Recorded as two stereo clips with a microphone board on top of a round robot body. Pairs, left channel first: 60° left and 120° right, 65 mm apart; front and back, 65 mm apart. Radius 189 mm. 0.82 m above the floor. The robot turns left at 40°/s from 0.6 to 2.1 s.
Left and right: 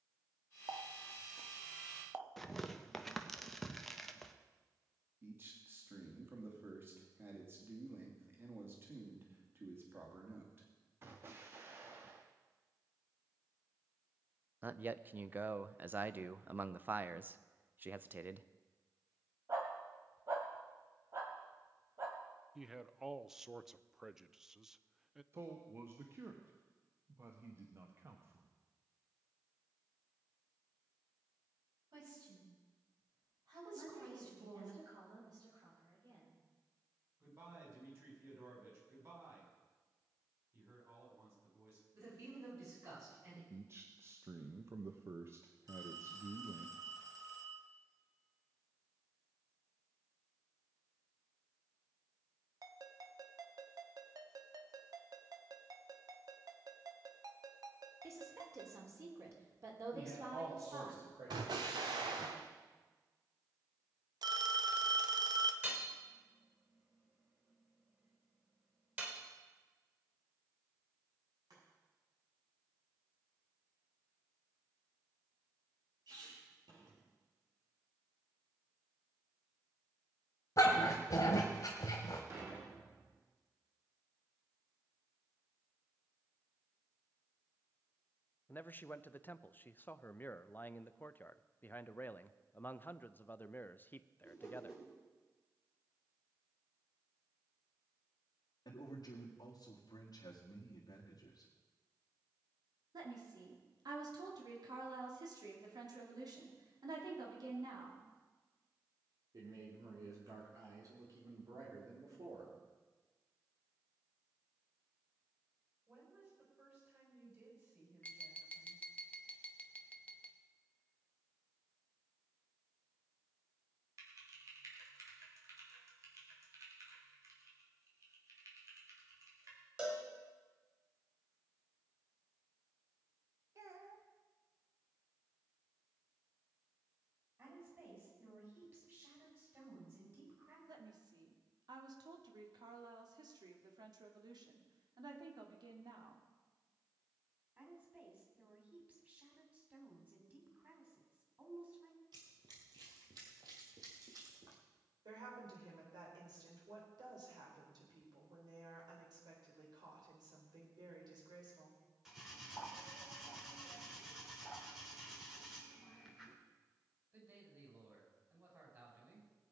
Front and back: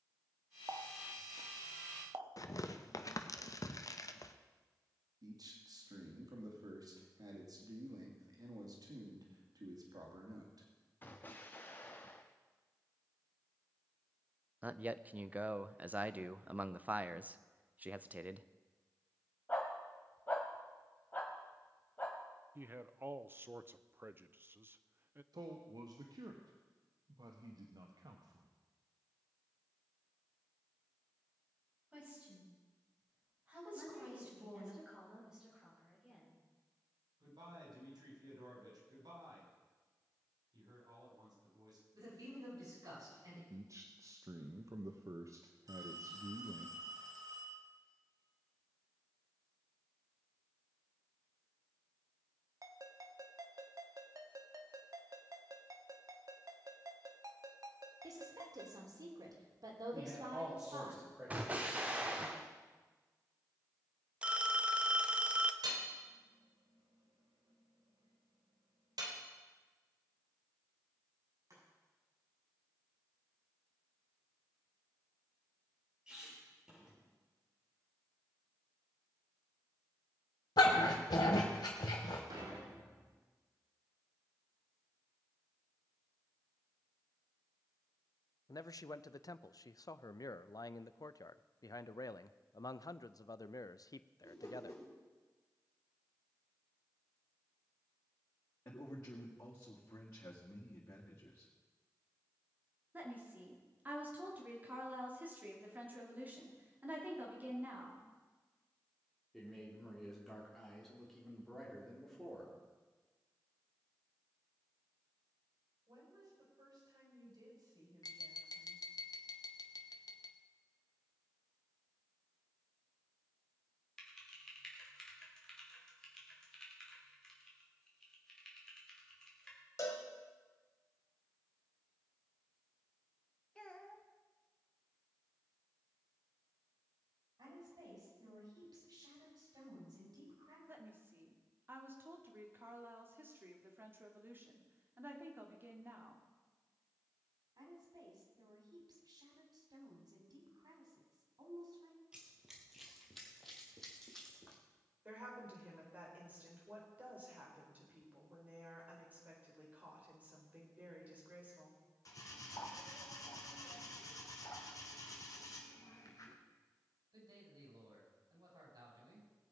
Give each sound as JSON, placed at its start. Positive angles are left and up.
{"t": 0.7, "sound": "a running tap", "azimuth_deg": -120, "distance_m": 0.9}
{"t": 2.4, "sound": "tearing paper", "azimuth_deg": -25, "distance_m": 1.0}
{"t": 5.2, "sound": "a man speaking", "azimuth_deg": -175, "distance_m": 2.5}
{"t": 11.0, "sound": "an explosion", "azimuth_deg": -60, "distance_m": 0.5}
{"t": 14.6, "sound": "a man speaking", "azimuth_deg": -145, "distance_m": 0.7}
{"t": 19.5, "sound": "a dog barking", "azimuth_deg": -65, "distance_m": 1.1}
{"t": 22.6, "sound": "a man speaking", "azimuth_deg": 160, "distance_m": 0.7}
{"t": 25.3, "sound": "a man speaking", "azimuth_deg": -170, "distance_m": 1.1}
{"t": 31.9, "sound": "a woman speaking", "azimuth_deg": -110, "distance_m": 6.5}
{"t": 33.7, "sound": "a woman speaking", "azimuth_deg": -100, "distance_m": 4.5}
{"t": 37.2, "sound": "a man speaking", "azimuth_deg": -170, "distance_m": 5.5}
{"t": 41.9, "sound": "a man speaking", "azimuth_deg": -160, "distance_m": 7.5}
{"t": 43.5, "sound": "a man speaking", "azimuth_deg": -160, "distance_m": 1.1}
{"t": 45.7, "sound": "a phone ringing", "azimuth_deg": -150, "distance_m": 4.0}
{"t": 52.6, "sound": "a ringtone", "azimuth_deg": -150, "distance_m": 1.3}
{"t": 58.0, "sound": "a woman speaking", "azimuth_deg": -160, "distance_m": 3.5}
{"t": 59.9, "sound": "a man speaking", "azimuth_deg": -120, "distance_m": 4.0}
{"t": 61.3, "sound": "an explosion", "azimuth_deg": -115, "distance_m": 0.7}
{"t": 64.2, "sound": "a phone ringing", "azimuth_deg": -105, "distance_m": 0.9}
{"t": 65.6, "sound": "hammering", "azimuth_deg": 180, "distance_m": 3.0}
{"t": 71.5, "sound": "chopping", "azimuth_deg": -140, "distance_m": 6.5}
{"t": 76.1, "sound": "a squeak", "azimuth_deg": -100, "distance_m": 7.5}
{"t": 80.6, "sound": "a dog barking", "azimuth_deg": 15, "distance_m": 1.5}
{"t": 82.3, "sound": "dishes clattering", "azimuth_deg": -165, "distance_m": 5.0}
{"t": 88.5, "sound": "a man speaking", "azimuth_deg": 0, "distance_m": 0.6}
{"t": 94.2, "sound": "a whoosh", "azimuth_deg": -45, "distance_m": 4.0}
{"t": 98.7, "sound": "a man speaking", "azimuth_deg": 35, "distance_m": 1.9}
{"t": 102.9, "sound": "a woman speaking", "azimuth_deg": -115, "distance_m": 3.0}
{"t": 109.3, "sound": "a man speaking", "azimuth_deg": -85, "distance_m": 3.0}
{"t": 115.9, "sound": "a woman speaking", "azimuth_deg": -170, "distance_m": 6.0}
{"t": 118.0, "sound": "tapping", "azimuth_deg": -10, "distance_m": 1.0}
{"t": 124.0, "sound": "typing on a keyboard", "azimuth_deg": -80, "distance_m": 3.0}
{"t": 129.8, "sound": "a cowbell", "azimuth_deg": -45, "distance_m": 1.9}
{"t": 133.6, "sound": "a child speaking", "azimuth_deg": -75, "distance_m": 2.0}
{"t": 137.4, "sound": "a woman speaking", "azimuth_deg": -170, "distance_m": 7.5}
{"t": 140.7, "sound": "a woman speaking", "azimuth_deg": -125, "distance_m": 2.0}
{"t": 147.6, "sound": "a woman speaking", "azimuth_deg": 175, "distance_m": 3.5}
{"t": 152.1, "sound": "running footsteps", "azimuth_deg": -105, "distance_m": 1.0}
{"t": 155.1, "sound": "a woman speaking", "azimuth_deg": -115, "distance_m": 4.5}
{"t": 162.1, "sound": "cutlery clinking", "azimuth_deg": -35, "distance_m": 2.0}
{"t": 167.1, "sound": "a man speaking", "azimuth_deg": -175, "distance_m": 6.0}